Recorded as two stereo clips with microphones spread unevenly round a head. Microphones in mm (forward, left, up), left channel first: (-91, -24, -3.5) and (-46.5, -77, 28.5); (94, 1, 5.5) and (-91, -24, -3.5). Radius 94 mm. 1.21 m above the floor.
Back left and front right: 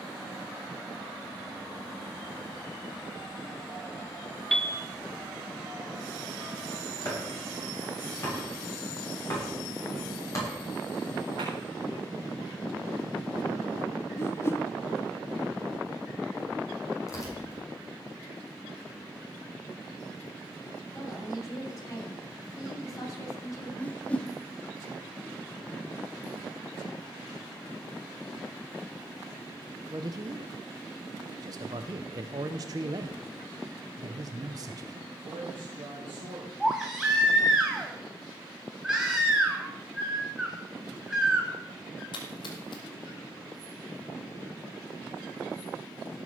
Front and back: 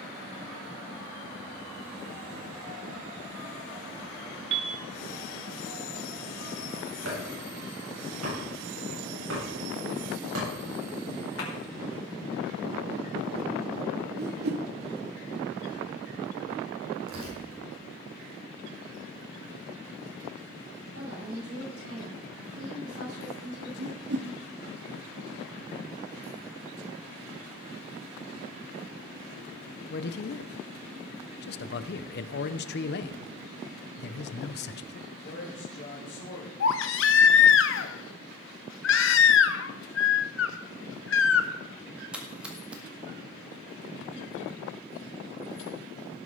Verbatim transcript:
Where did you live? Just above here, in Orange Tree Lane. There is no such thing. Where's John's sword?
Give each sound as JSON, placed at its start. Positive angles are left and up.
{"t": 4.5, "sound": "a piano", "azimuth_deg": -150, "distance_m": 1.2}
{"t": 7.0, "sound": "chopping", "azimuth_deg": 175, "distance_m": 7.5}
{"t": 11.4, "sound": "a clap", "azimuth_deg": -5, "distance_m": 4.5}
{"t": 14.2, "sound": "a whoosh", "azimuth_deg": 160, "distance_m": 1.0}
{"t": 17.1, "sound": "tearing paper", "azimuth_deg": 175, "distance_m": 5.5}
{"t": 20.9, "sound": "a woman speaking", "azimuth_deg": 170, "distance_m": 6.5}
{"t": 23.8, "sound": "a whoosh", "azimuth_deg": -145, "distance_m": 1.1}
{"t": 29.9, "sound": "a man speaking", "azimuth_deg": 10, "distance_m": 0.7}
{"t": 35.1, "sound": "a man speaking", "azimuth_deg": -20, "distance_m": 2.5}
{"t": 36.6, "sound": "a baby crying", "azimuth_deg": 35, "distance_m": 0.9}
{"t": 42.1, "sound": "a splash", "azimuth_deg": 105, "distance_m": 1.7}